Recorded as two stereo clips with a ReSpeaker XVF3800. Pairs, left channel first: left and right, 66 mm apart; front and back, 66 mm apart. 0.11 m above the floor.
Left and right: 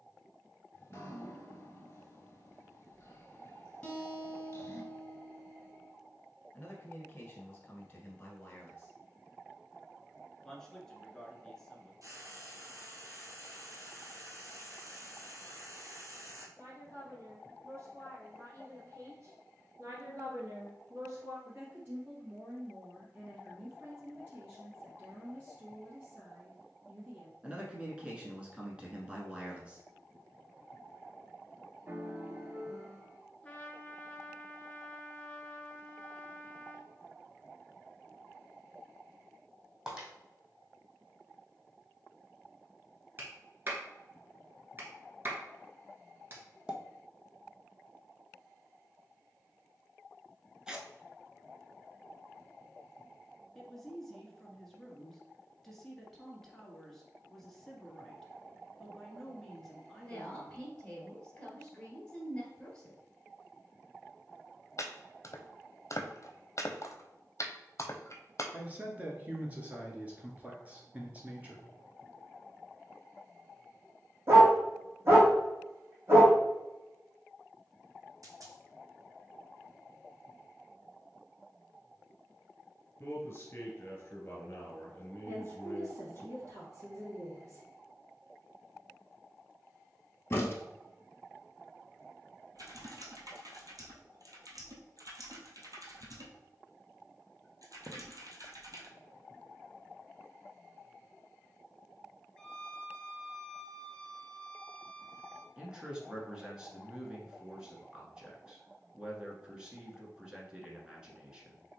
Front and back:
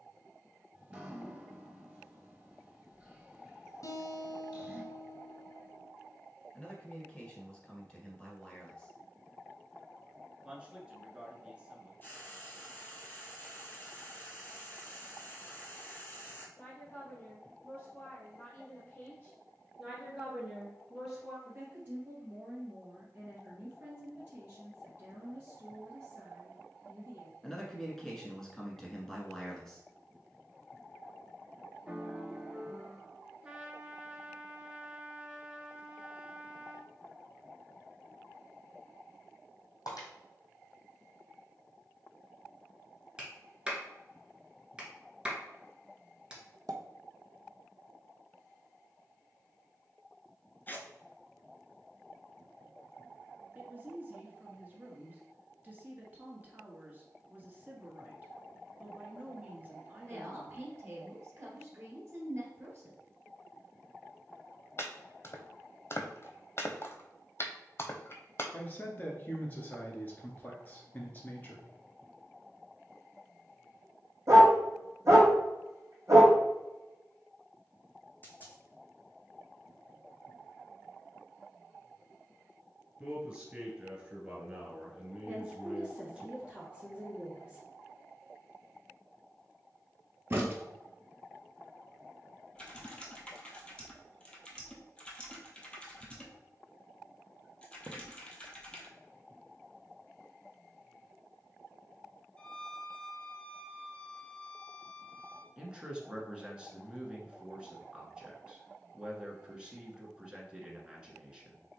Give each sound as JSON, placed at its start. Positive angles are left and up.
{"t": 0.7, "sound": "dripping", "azimuth_deg": 120, "distance_m": 1.3}
{"t": 3.8, "sound": "a guitar", "azimuth_deg": 15, "distance_m": 1.0}
{"t": 6.5, "sound": "a man speaking", "azimuth_deg": 65, "distance_m": 1.3}
{"t": 10.4, "sound": "a man speaking", "azimuth_deg": 150, "distance_m": 1.2}
{"t": 12.0, "sound": "frying", "azimuth_deg": -60, "distance_m": 1.2}
{"t": 16.6, "sound": "a woman speaking", "azimuth_deg": -65, "distance_m": 2.5}
{"t": 19.8, "sound": "a woman speaking", "azimuth_deg": -100, "distance_m": 1.6}
{"t": 21.4, "sound": "a woman speaking", "azimuth_deg": -130, "distance_m": 2.0}
{"t": 27.4, "sound": "a man speaking", "azimuth_deg": -70, "distance_m": 1.1}
{"t": 31.9, "sound": "a piano", "azimuth_deg": -115, "distance_m": 0.6}
{"t": 33.4, "sound": "a trumpet", "azimuth_deg": 125, "distance_m": 0.7}
{"t": 39.9, "sound": "breaking glass", "azimuth_deg": -15, "distance_m": 1.9}
{"t": 43.2, "sound": "a clap", "azimuth_deg": -115, "distance_m": 1.4}
{"t": 46.7, "sound": "a pop", "azimuth_deg": -165, "distance_m": 0.8}
{"t": 50.7, "sound": "tearing paper", "azimuth_deg": -25, "distance_m": 0.8}
{"t": 53.5, "sound": "a woman speaking", "azimuth_deg": 165, "distance_m": 1.3}
{"t": 60.1, "sound": "a woman speaking", "azimuth_deg": 160, "distance_m": 1.8}
{"t": 64.8, "sound": "chopping", "azimuth_deg": 45, "distance_m": 0.8}
{"t": 68.5, "sound": "a man speaking", "azimuth_deg": -40, "distance_m": 1.4}
{"t": 74.3, "sound": "a dog barking", "azimuth_deg": -140, "distance_m": 1.8}
{"t": 78.2, "sound": "a dropped coin", "azimuth_deg": -60, "distance_m": 1.2}
{"t": 83.0, "sound": "a man speaking", "azimuth_deg": 115, "distance_m": 2.0}
{"t": 85.3, "sound": "a woman speaking", "azimuth_deg": -110, "distance_m": 2.0}
{"t": 90.3, "sound": "a crack", "azimuth_deg": 135, "distance_m": 1.0}
{"t": 92.5, "sound": "typing on a keyboard", "azimuth_deg": -70, "distance_m": 1.1}
{"t": 97.9, "sound": "a thud", "azimuth_deg": -145, "distance_m": 1.3}
{"t": 102.4, "sound": "a violin", "azimuth_deg": 35, "distance_m": 0.6}
{"t": 105.6, "sound": "a man speaking", "azimuth_deg": -140, "distance_m": 1.1}